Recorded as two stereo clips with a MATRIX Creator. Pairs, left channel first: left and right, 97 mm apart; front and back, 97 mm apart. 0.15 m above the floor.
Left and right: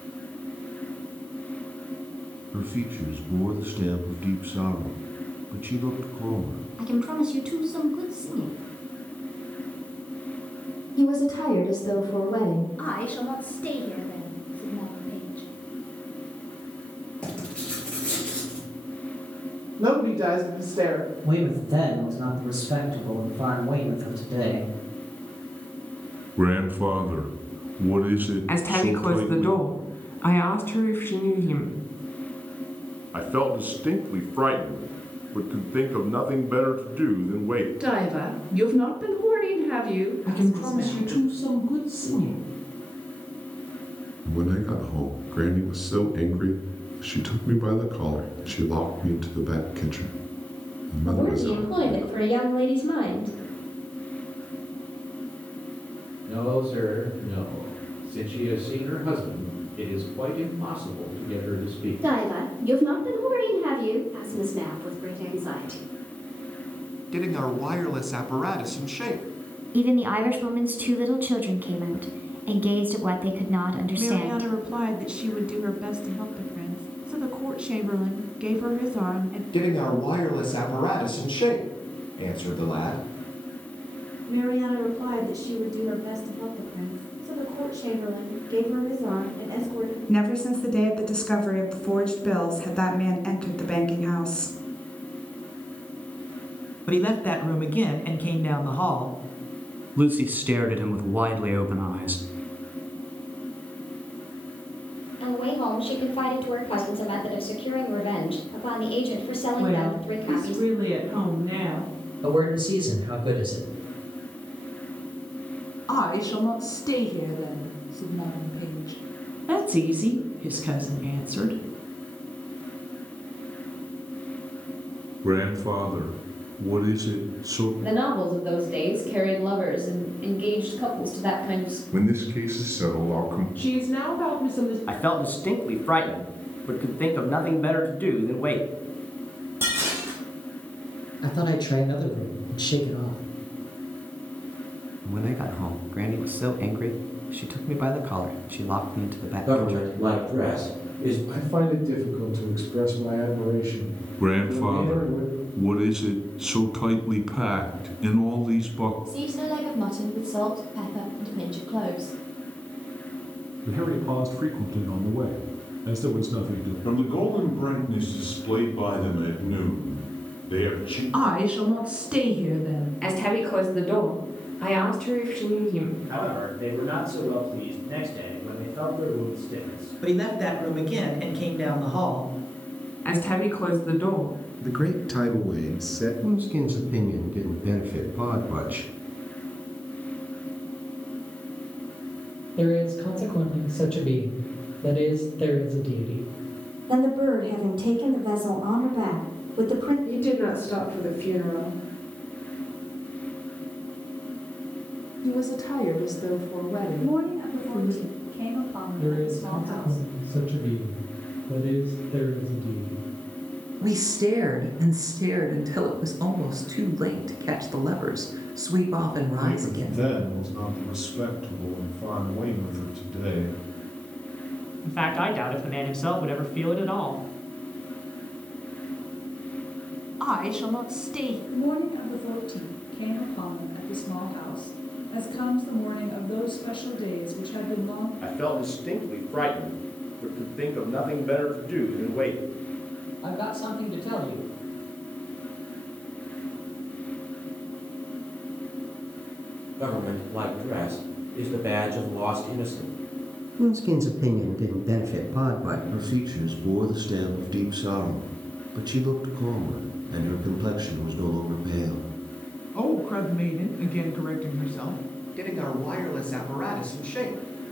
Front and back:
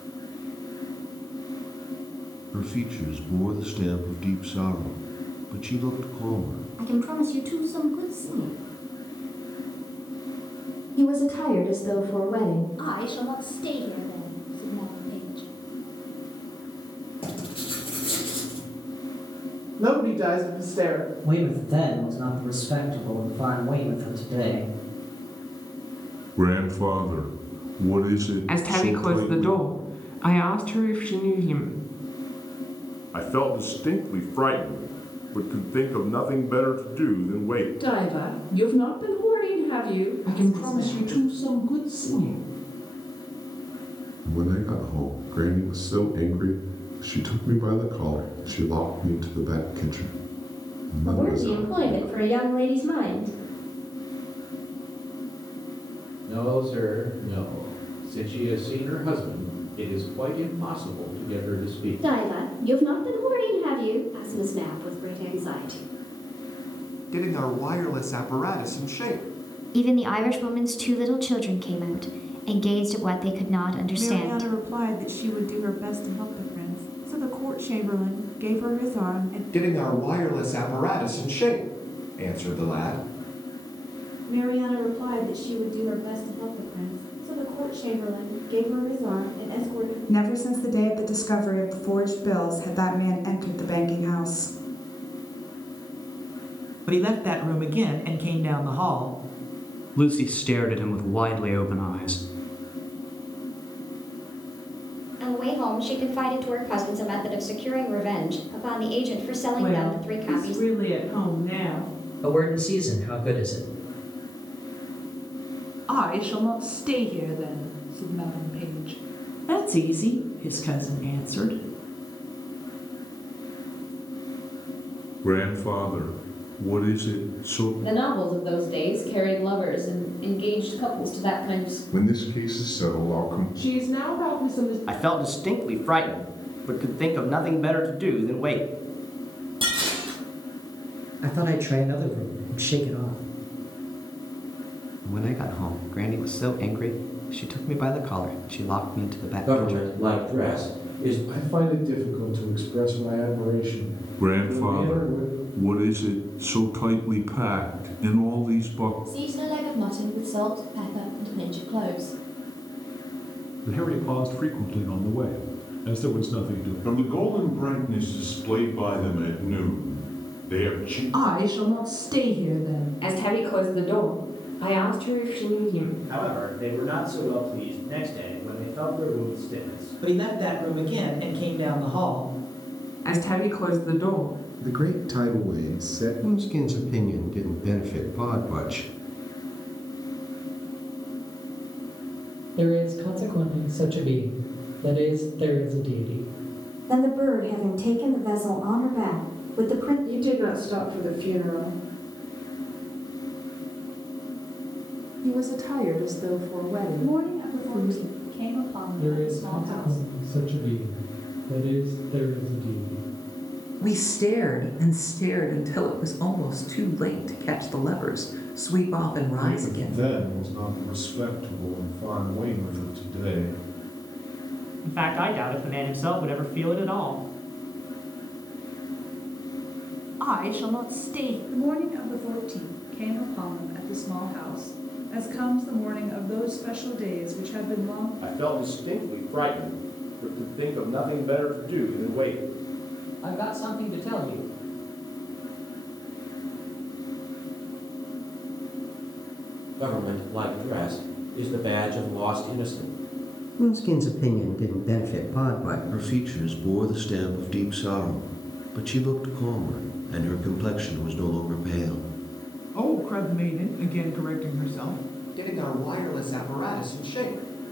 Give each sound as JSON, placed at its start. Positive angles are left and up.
{"t": 2.5, "sound": "a man speaking", "azimuth_deg": -110, "distance_m": 1.0}
{"t": 6.8, "sound": "a woman speaking", "azimuth_deg": -160, "distance_m": 1.3}
{"t": 11.0, "sound": "a woman speaking", "azimuth_deg": 60, "distance_m": 2.5}
{"t": 12.8, "sound": "a woman speaking", "azimuth_deg": 20, "distance_m": 2.0}
{"t": 17.2, "sound": "writing", "azimuth_deg": 10, "distance_m": 4.0}
{"t": 19.8, "sound": "a woman speaking", "azimuth_deg": -130, "distance_m": 4.5}
{"t": 21.2, "sound": "a man speaking", "azimuth_deg": -130, "distance_m": 3.5}
{"t": 26.4, "sound": "a man speaking", "azimuth_deg": -150, "distance_m": 1.3}
{"t": 28.5, "sound": "a woman speaking", "azimuth_deg": 60, "distance_m": 1.3}
{"t": 33.1, "sound": "a man speaking", "azimuth_deg": -35, "distance_m": 1.1}
{"t": 37.8, "sound": "a woman speaking", "azimuth_deg": -10, "distance_m": 2.0}
{"t": 40.2, "sound": "a woman speaking", "azimuth_deg": 30, "distance_m": 2.5}
{"t": 44.2, "sound": "a man speaking", "azimuth_deg": -175, "distance_m": 1.9}
{"t": 51.1, "sound": "a woman speaking", "azimuth_deg": 65, "distance_m": 4.0}
{"t": 56.3, "sound": "a man speaking", "azimuth_deg": -165, "distance_m": 4.5}
{"t": 62.0, "sound": "a woman speaking", "azimuth_deg": -155, "distance_m": 5.0}
{"t": 67.1, "sound": "a man speaking", "azimuth_deg": 0, "distance_m": 1.2}
{"t": 69.7, "sound": "a woman speaking", "azimuth_deg": -85, "distance_m": 1.0}
{"t": 74.0, "sound": "a woman speaking", "azimuth_deg": -155, "distance_m": 1.1}
{"t": 79.5, "sound": "a man speaking", "azimuth_deg": 65, "distance_m": 3.0}
{"t": 84.3, "sound": "a woman speaking", "azimuth_deg": -135, "distance_m": 4.5}
{"t": 90.1, "sound": "a woman speaking", "azimuth_deg": 15, "distance_m": 1.8}
{"t": 96.9, "sound": "a man speaking", "azimuth_deg": 140, "distance_m": 1.2}
{"t": 100.0, "sound": "a man speaking", "azimuth_deg": -50, "distance_m": 1.0}
{"t": 105.2, "sound": "a woman speaking", "azimuth_deg": 90, "distance_m": 3.0}
{"t": 109.6, "sound": "a woman speaking", "azimuth_deg": -50, "distance_m": 2.0}
{"t": 112.2, "sound": "a man speaking", "azimuth_deg": -80, "distance_m": 3.0}
{"t": 115.9, "sound": "a woman speaking", "azimuth_deg": 110, "distance_m": 1.7}
{"t": 119.5, "sound": "a woman speaking", "azimuth_deg": -40, "distance_m": 1.6}
{"t": 125.2, "sound": "a man speaking", "azimuth_deg": -55, "distance_m": 1.5}
{"t": 127.8, "sound": "a woman speaking", "azimuth_deg": -15, "distance_m": 3.5}
{"t": 131.9, "sound": "a man speaking", "azimuth_deg": -30, "distance_m": 2.0}
{"t": 133.6, "sound": "a woman speaking", "azimuth_deg": 25, "distance_m": 1.4}
{"t": 134.9, "sound": "a man speaking", "azimuth_deg": 95, "distance_m": 1.2}
{"t": 139.6, "sound": "dishes clattering", "azimuth_deg": -155, "distance_m": 3.0}
{"t": 141.2, "sound": "a man speaking", "azimuth_deg": 120, "distance_m": 2.0}
{"t": 145.1, "sound": "a man speaking", "azimuth_deg": -55, "distance_m": 1.1}
{"t": 149.5, "sound": "a man speaking", "azimuth_deg": -135, "distance_m": 3.0}
{"t": 151.3, "sound": "a man speaking", "azimuth_deg": -140, "distance_m": 5.0}
{"t": 154.2, "sound": "a man speaking", "azimuth_deg": -165, "distance_m": 1.2}
{"t": 159.1, "sound": "a woman speaking", "azimuth_deg": -170, "distance_m": 4.5}
{"t": 163.7, "sound": "a man speaking", "azimuth_deg": -70, "distance_m": 1.3}
{"t": 166.8, "sound": "a man speaking", "azimuth_deg": 70, "distance_m": 3.5}
{"t": 171.1, "sound": "a woman speaking", "azimuth_deg": -160, "distance_m": 2.0}
{"t": 173.0, "sound": "a woman speaking", "azimuth_deg": 10, "distance_m": 3.0}
{"t": 176.1, "sound": "a man speaking", "azimuth_deg": -135, "distance_m": 2.5}
{"t": 180.0, "sound": "a man speaking", "azimuth_deg": -175, "distance_m": 3.0}
{"t": 183.1, "sound": "a woman speaking", "azimuth_deg": 30, "distance_m": 1.9}
{"t": 184.6, "sound": "a man speaking", "azimuth_deg": 180, "distance_m": 1.3}
{"t": 186.2, "sound": "a man speaking", "azimuth_deg": -100, "distance_m": 1.7}
{"t": 192.6, "sound": "a man speaking", "azimuth_deg": 170, "distance_m": 4.5}
{"t": 196.9, "sound": "a woman speaking", "azimuth_deg": -125, "distance_m": 4.5}
{"t": 200.1, "sound": "a woman speaking", "azimuth_deg": 155, "distance_m": 3.5}
{"t": 205.2, "sound": "a woman speaking", "azimuth_deg": 135, "distance_m": 1.8}
{"t": 207.0, "sound": "a woman speaking", "azimuth_deg": -150, "distance_m": 5.0}
{"t": 209.0, "sound": "a man speaking", "azimuth_deg": -160, "distance_m": 4.0}
{"t": 213.8, "sound": "a woman speaking", "azimuth_deg": -50, "distance_m": 1.8}
{"t": 219.4, "sound": "a man speaking", "azimuth_deg": -175, "distance_m": 4.5}
{"t": 224.8, "sound": "a man speaking", "azimuth_deg": 155, "distance_m": 1.5}
{"t": 230.2, "sound": "a woman speaking", "azimuth_deg": -155, "distance_m": 1.1}
{"t": 231.5, "sound": "a woman speaking", "azimuth_deg": 105, "distance_m": 2.5}
{"t": 238.2, "sound": "a man speaking", "azimuth_deg": 175, "distance_m": 2.5}
{"t": 243.2, "sound": "a man speaking", "azimuth_deg": 60, "distance_m": 4.5}
{"t": 249.8, "sound": "a man speaking", "azimuth_deg": -150, "distance_m": 3.0}
{"t": 253.6, "sound": "a man speaking", "azimuth_deg": -45, "distance_m": 1.5}
{"t": 255.9, "sound": "a man speaking", "azimuth_deg": -85, "distance_m": 1.7}
{"t": 262.8, "sound": "a woman speaking", "azimuth_deg": 40, "distance_m": 1.5}
{"t": 265.4, "sound": "a man speaking", "azimuth_deg": 15, "distance_m": 2.5}